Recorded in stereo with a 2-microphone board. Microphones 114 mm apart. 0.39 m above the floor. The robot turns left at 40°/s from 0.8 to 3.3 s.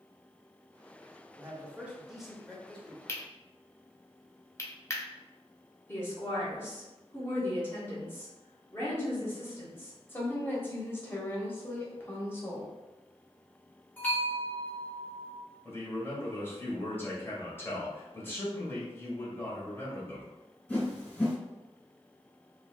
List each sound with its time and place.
1.4 s a man speaking: 140° right, 1.0 m; by 3.0 s 155° left, 1.0 m
3.1 s cutlery clinking: 25° left (ahead or behind), 0.7 m; by 5.0 s 30° left (ahead or behind), 0.7 m
5.9 s a woman speaking: 20° left (ahead or behind), 1.5 m
10.1 s a woman speaking: 20° left (ahead or behind), 1.3 m
14.0 s a bell: 15° left (ahead or behind), 0.8 m
15.7 s a man speaking: 20° left (ahead or behind), 1.4 m
20.7 s a whoosh: 15° left (ahead or behind), 1.6 m